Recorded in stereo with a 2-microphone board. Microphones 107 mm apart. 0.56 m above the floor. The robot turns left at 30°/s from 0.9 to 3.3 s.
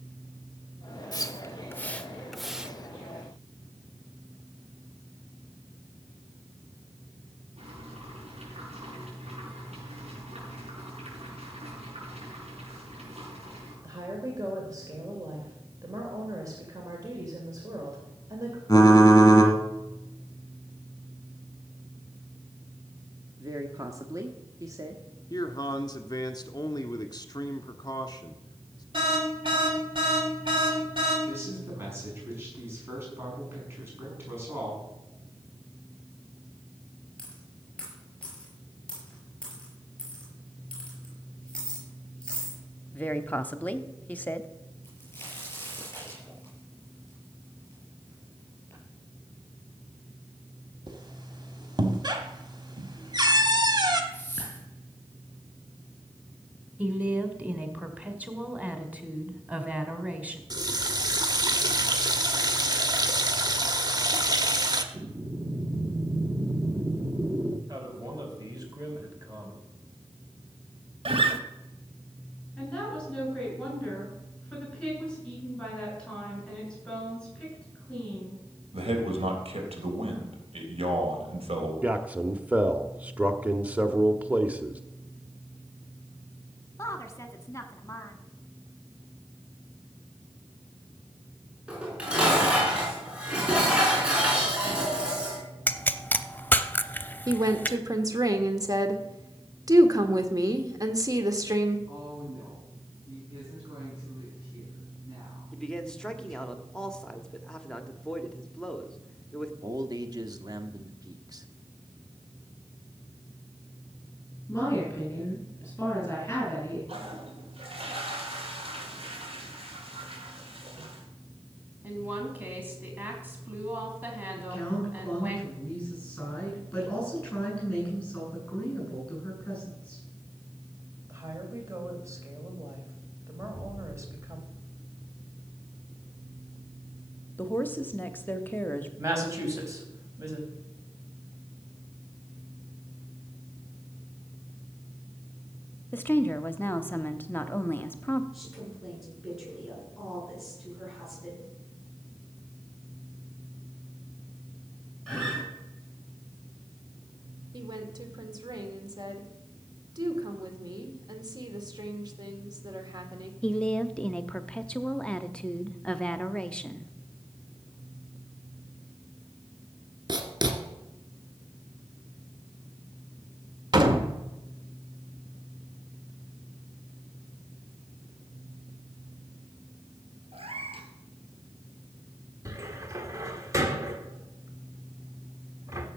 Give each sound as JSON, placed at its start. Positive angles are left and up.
{"t": 1.1, "sound": "a splash", "side_deg": 35, "distance_m": 0.8}
{"t": 7.6, "sound": "boiling", "side_deg": -80, "distance_m": 6.5}
{"t": 13.8, "sound": "a woman speaking", "side_deg": -35, "distance_m": 2.5}
{"t": 18.7, "sound": "typing on a keyboard", "side_deg": 35, "distance_m": 2.0}
{"t": 23.4, "sound": "a woman speaking", "side_deg": -30, "distance_m": 1.2}
{"t": 25.3, "sound": "a man speaking", "side_deg": 40, "distance_m": 1.2}
{"t": 28.9, "sound": "an alarm", "side_deg": -50, "distance_m": 4.5}
{"t": 31.3, "sound": "a man speaking", "side_deg": -25, "distance_m": 6.5}
{"t": 37.2, "sound": "a dropped coin", "side_deg": 10, "distance_m": 6.0}
{"t": 42.9, "sound": "a woman speaking", "side_deg": 15, "distance_m": 0.8}
{"t": 44.8, "sound": "a crack", "side_deg": 20, "distance_m": 8.5}
{"t": 50.9, "sound": "a squeak", "side_deg": -40, "distance_m": 1.4}
{"t": 54.1, "sound": "a whoosh", "side_deg": 20, "distance_m": 6.5}
{"t": 56.8, "sound": "a woman speaking", "side_deg": -15, "distance_m": 2.0}
{"t": 60.5, "sound": "a running tap", "side_deg": -40, "distance_m": 1.1}
{"t": 64.9, "sound": "breathing", "side_deg": -35, "distance_m": 0.9}
{"t": 67.7, "sound": "a man speaking", "side_deg": -35, "distance_m": 4.0}
{"t": 71.0, "sound": "a guitar", "side_deg": -60, "distance_m": 1.1}
{"t": 72.6, "sound": "a woman speaking", "side_deg": 10, "distance_m": 9.0}
{"t": 78.7, "sound": "a man speaking", "side_deg": -70, "distance_m": 3.5}
{"t": 81.8, "sound": "a man speaking", "side_deg": -15, "distance_m": 1.1}
{"t": 86.8, "sound": "a woman speaking", "side_deg": 25, "distance_m": 1.3}
{"t": 91.7, "sound": "dishes clattering", "side_deg": -10, "distance_m": 5.0}
{"t": 95.7, "sound": "a pop", "side_deg": 15, "distance_m": 0.7}
{"t": 97.3, "sound": "a woman speaking", "side_deg": -35, "distance_m": 1.4}
{"t": 101.9, "sound": "a woman speaking", "side_deg": -25, "distance_m": 5.5}
{"t": 105.5, "sound": "a man speaking", "side_deg": 5, "distance_m": 1.3}
{"t": 109.6, "sound": "a man speaking", "side_deg": -35, "distance_m": 1.2}
{"t": 114.5, "sound": "a woman speaking", "side_deg": 25, "distance_m": 6.0}
{"t": 116.9, "sound": "a toilet flushing", "side_deg": -65, "distance_m": 2.5}
{"t": 121.8, "sound": "a woman speaking", "side_deg": -15, "distance_m": 3.5}
{"t": 124.4, "sound": "a woman speaking", "side_deg": 15, "distance_m": 8.0}
{"t": 131.1, "sound": "a woman speaking", "side_deg": -30, "distance_m": 3.0}
{"t": 133.4, "sound": "an explosion", "side_deg": -45, "distance_m": 4.5}
{"t": 137.4, "sound": "a woman speaking", "side_deg": 20, "distance_m": 1.0}
{"t": 139.0, "sound": "a woman speaking", "side_deg": -30, "distance_m": 4.0}
{"t": 145.9, "sound": "a woman speaking", "side_deg": 20, "distance_m": 0.9}
{"t": 148.3, "sound": "a woman speaking", "side_deg": -5, "distance_m": 9.5}
{"t": 155.1, "sound": "a guitar", "side_deg": 5, "distance_m": 7.5}
{"t": 157.5, "sound": "a woman speaking", "side_deg": -40, "distance_m": 2.0}
{"t": 163.4, "sound": "a woman speaking", "side_deg": 10, "distance_m": 0.7}
{"t": 170.1, "sound": "writing", "side_deg": -45, "distance_m": 1.7}
{"t": 173.7, "sound": "a door slam", "side_deg": -45, "distance_m": 1.6}
{"t": 180.3, "sound": "a cat meowing", "side_deg": -65, "distance_m": 1.9}
{"t": 182.4, "sound": "a cupboard door", "side_deg": -30, "distance_m": 1.5}